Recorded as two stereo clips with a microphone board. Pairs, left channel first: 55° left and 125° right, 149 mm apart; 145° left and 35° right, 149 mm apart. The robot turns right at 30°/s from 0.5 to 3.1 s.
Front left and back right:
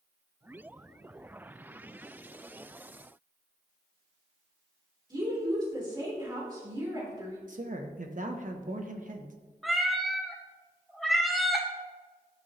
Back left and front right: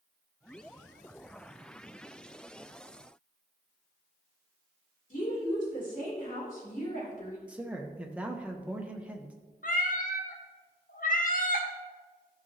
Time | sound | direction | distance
5.1 | a woman speaking | 170° left | 3 m
7.5 | a man speaking | 115° right | 1.0 m
9.6 | a cat meowing | 145° left | 0.9 m